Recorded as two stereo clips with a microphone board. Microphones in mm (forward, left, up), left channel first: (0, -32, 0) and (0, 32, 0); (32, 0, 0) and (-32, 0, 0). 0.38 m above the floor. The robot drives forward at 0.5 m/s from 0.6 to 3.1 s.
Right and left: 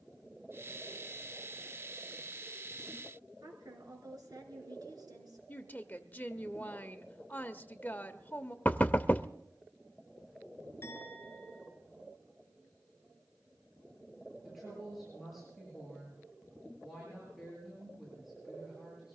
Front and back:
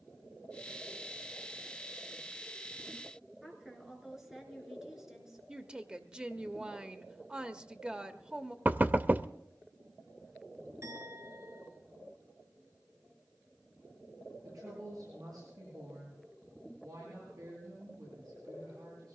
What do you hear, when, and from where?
3.4 s a woman speaking: 100° left, 4.5 m
5.5 s a woman speaking: 120° right, 0.8 m
8.7 s knocking: 140° right, 0.6 m
10.8 s a clink: 145° right, 4 m
14.4 s a woman speaking: 175° left, 8.5 m